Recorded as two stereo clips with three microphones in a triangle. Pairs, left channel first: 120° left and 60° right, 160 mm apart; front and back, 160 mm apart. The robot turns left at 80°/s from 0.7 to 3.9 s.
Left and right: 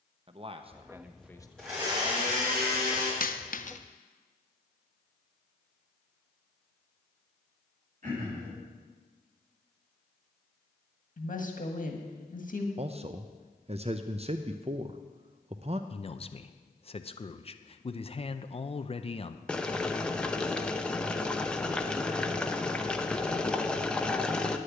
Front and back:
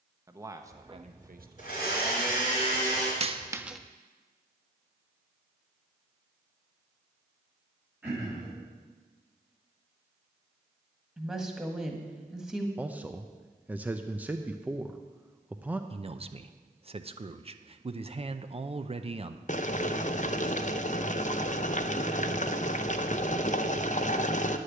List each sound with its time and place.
0.3 s a man speaking: 115° right, 0.9 m; by 1.9 s 150° left, 0.9 m
1.6 s a blender: 35° left, 5 m; by 3.1 s 85° right, 5 m
3.2 s a dropped coin: 135° left, 0.6 m; by 3.8 s 90° left, 0.6 m
8.0 s throat clearing: 100° right, 6.5 m
11.2 s a woman speaking: 95° left, 1.6 m
12.8 s a man speaking: 105° right, 0.5 m
15.9 s a man speaking: 150° left, 0.6 m
19.5 s boiling: 35° left, 0.6 m